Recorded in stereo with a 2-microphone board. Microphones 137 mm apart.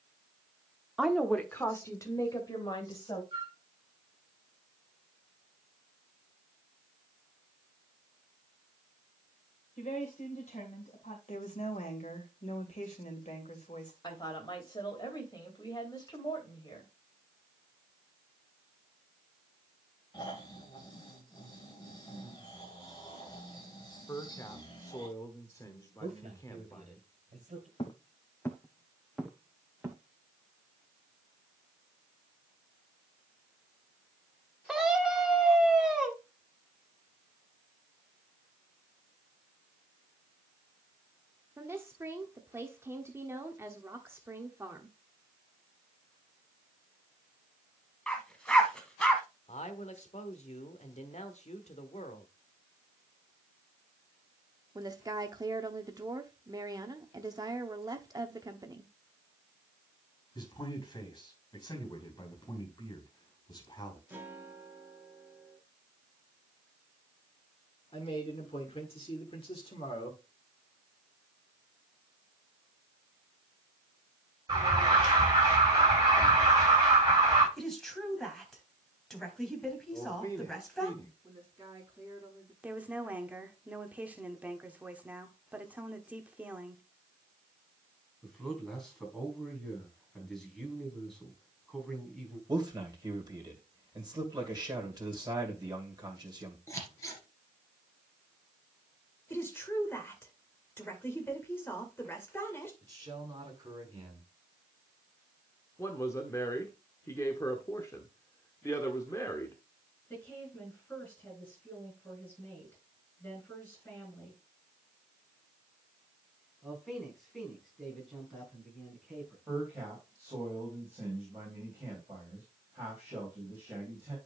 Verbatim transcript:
I know what it cost you to make up your mind to sell. She very soon determined upon... There was no anger, no impatience in the banker's voice. I thought it might settle everything if we had Mister Morton here. Fur cap, soiled and singed by the campfire. I slipped. From this spring, the place came to be known as Rock Spring Farm. I will expose you and denounce you to the world. When the sky cleared, only the dwarf, Mariana, and Desire were left of the company. His pointed face, accentuated by the pointed beard, was pallid. I made an appointment to see the princess tomorrow. It is true that directly he bit a piece off, the rest fell. When the sky cleared over the... There was no anger, no impatience in the banker's voice now, but a tone of deep feeling. The flood lasts for over a year and is universal, covering even... Wolf Night, he repeated, and slipped like a shadow to the side of the unconscious young... It is true that directly he bit a piece off, the rest vanished. It shall not occur again. One wasn't married. He gave her a portion. The other was married. The caveman first had this feeling for his mate, then for his family. Oh, Phoenix, Phoenix, David jumped up and began to caper. Fur cap, soiled and singed by many campfires, half sheltered the shaggy tent.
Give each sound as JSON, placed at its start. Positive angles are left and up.
{"t": 1.0, "sound": "a woman speaking", "side_deg": -5, "distance_m": 0.9}
{"t": 3.3, "sound": "a flute", "side_deg": -30, "distance_m": 6.0}
{"t": 9.8, "sound": "a woman speaking", "side_deg": 65, "distance_m": 2.5}
{"t": 11.3, "sound": "a woman speaking", "side_deg": 60, "distance_m": 2.5}
{"t": 14.0, "sound": "a woman speaking", "side_deg": 30, "distance_m": 3.0}
{"t": 20.1, "sound": "snoring", "side_deg": 30, "distance_m": 2.5}
{"t": 24.1, "sound": "a man speaking", "side_deg": 25, "distance_m": 1.4}
{"t": 26.0, "sound": "a man speaking", "side_deg": -55, "distance_m": 2.5}
{"t": 27.8, "sound": "footsteps", "side_deg": 40, "distance_m": 0.9}
{"t": 34.7, "sound": "a scream", "side_deg": -5, "distance_m": 1.5}
{"t": 41.6, "sound": "a woman speaking", "side_deg": -20, "distance_m": 1.1}
{"t": 48.1, "sound": "a dog barking", "side_deg": 10, "distance_m": 1.8}
{"t": 49.5, "sound": "a man speaking", "side_deg": 55, "distance_m": 1.2}
{"t": 54.8, "sound": "a woman speaking", "side_deg": -30, "distance_m": 0.9}
{"t": 60.4, "sound": "a man speaking", "side_deg": 30, "distance_m": 4.0}
{"t": 64.1, "sound": "a guitar", "side_deg": -15, "distance_m": 1.8}
{"t": 67.9, "sound": "a man speaking", "side_deg": 40, "distance_m": 1.7}
{"t": 74.5, "sound": "an alarm", "side_deg": -30, "distance_m": 3.5}
{"t": 77.6, "sound": "a woman speaking", "side_deg": 5, "distance_m": 3.0}
{"t": 79.9, "sound": "a man speaking", "side_deg": 25, "distance_m": 1.8}
{"t": 81.2, "sound": "a woman speaking", "side_deg": -20, "distance_m": 5.0}
{"t": 82.6, "sound": "a woman speaking", "side_deg": -10, "distance_m": 1.2}
{"t": 88.2, "sound": "a man speaking", "side_deg": 5, "distance_m": 3.5}
{"t": 92.5, "sound": "a man speaking", "side_deg": -30, "distance_m": 2.0}
{"t": 96.7, "sound": "scissors", "side_deg": 20, "distance_m": 2.5}
{"t": 99.3, "sound": "a woman speaking", "side_deg": 15, "distance_m": 2.0}
{"t": 102.8, "sound": "a man speaking", "side_deg": -30, "distance_m": 4.0}
{"t": 105.8, "sound": "a woman speaking", "side_deg": 25, "distance_m": 1.1}
{"t": 110.1, "sound": "a woman speaking", "side_deg": 10, "distance_m": 5.5}
{"t": 116.6, "sound": "a man speaking", "side_deg": 0, "distance_m": 4.5}
{"t": 119.5, "sound": "a man speaking", "side_deg": -15, "distance_m": 3.5}